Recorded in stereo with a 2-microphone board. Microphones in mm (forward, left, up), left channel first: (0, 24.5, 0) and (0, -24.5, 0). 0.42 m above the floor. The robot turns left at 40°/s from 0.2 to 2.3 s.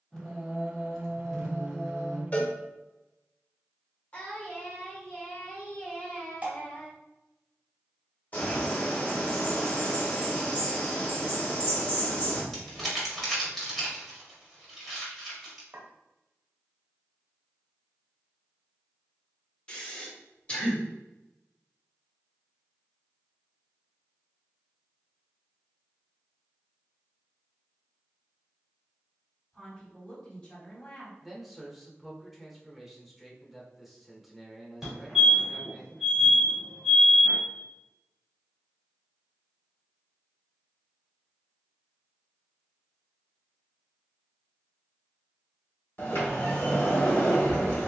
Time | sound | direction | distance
0.1 | singing | 15° left (ahead or behind) | 1.4 m
2.3 | a cowbell | 35° left (ahead or behind) | 1.0 m
4.1 | singing | 25° left (ahead or behind) | 1.3 m
6.4 | dripping | 35° right (ahead or behind) | 1.3 m
8.3 | a bird | 30° left (ahead or behind) | 1.5 m
12.5 | crumpling | centre (ahead or behind) | 1.3 m
15.7 | a clink | 60° right (ahead or behind) | 1.1 m
19.7 | breathing | 25° left (ahead or behind) | 1.0 m
29.5 | a woman speaking | 15° left (ahead or behind) | 1.9 m
31.2 | a man speaking | centre (ahead or behind) | 1.0 m
34.8 | a fire alarm | 10° right (ahead or behind) | 1.8 m
46.0 | a sliding door | 50° left (ahead or behind) | 1.2 m